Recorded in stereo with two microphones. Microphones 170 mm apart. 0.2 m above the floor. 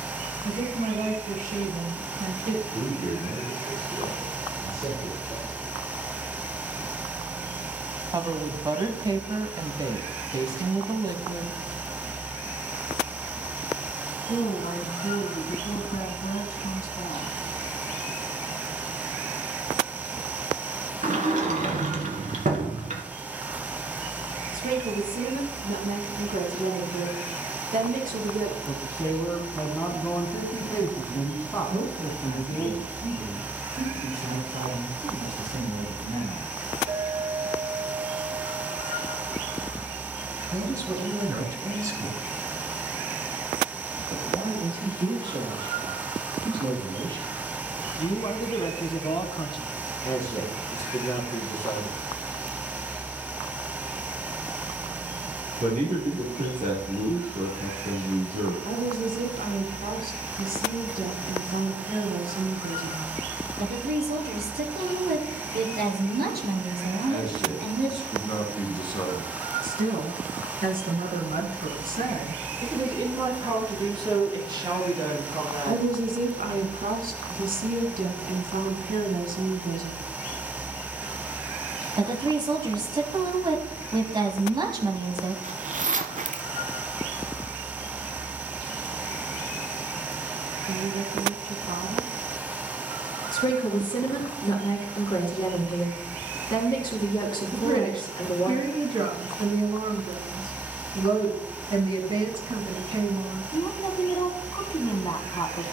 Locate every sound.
0.4 s a woman speaking: 50° right (ahead or behind), 2 m
2.7 s a man speaking: 25° right (ahead or behind), 4.5 m
8.1 s a woman speaking: 20° right (ahead or behind), 1.1 m
14.3 s a woman speaking: 55° left (ahead or behind), 2.5 m
21.0 s a sliding door: 50° right (ahead or behind), 1.7 m
24.5 s a woman speaking: 55° right (ahead or behind), 3 m
28.7 s a man speaking: 20° left (ahead or behind), 1.6 m
31.7 s a man speaking: 45° right (ahead or behind), 3.5 m
36.9 s a clink: 55° right (ahead or behind), 3 m
40.5 s a man speaking: 20° right (ahead or behind), 2.5 m
44.1 s a man speaking: 30° right (ahead or behind), 4 m
48.0 s a man speaking: 30° left (ahead or behind), 1.3 m
50.0 s a man speaking: 20° left (ahead or behind), 2.5 m
55.6 s a man speaking: 50° right (ahead or behind), 3.5 m
58.6 s a woman speaking: 60° right (ahead or behind), 3.5 m
63.6 s a woman speaking: 70° right (ahead or behind), 3 m
67.1 s a man speaking: 25° left (ahead or behind), 2.5 m
69.6 s a woman speaking: 60° right (ahead or behind), 2.5 m
72.6 s a woman speaking: 25° right (ahead or behind), 3 m
75.7 s a woman speaking: 60° right (ahead or behind), 1.9 m
82.0 s a woman speaking: 25° right (ahead or behind), 1.1 m
85.4 s a zipper: 50° right (ahead or behind), 0.9 m
90.7 s a woman speaking: 50° right (ahead or behind), 2.0 m
93.3 s a woman speaking: 25° left (ahead or behind), 3.5 m
97.5 s a woman speaking: 30° right (ahead or behind), 2.5 m
103.5 s a woman speaking: 30° left (ahead or behind), 1.4 m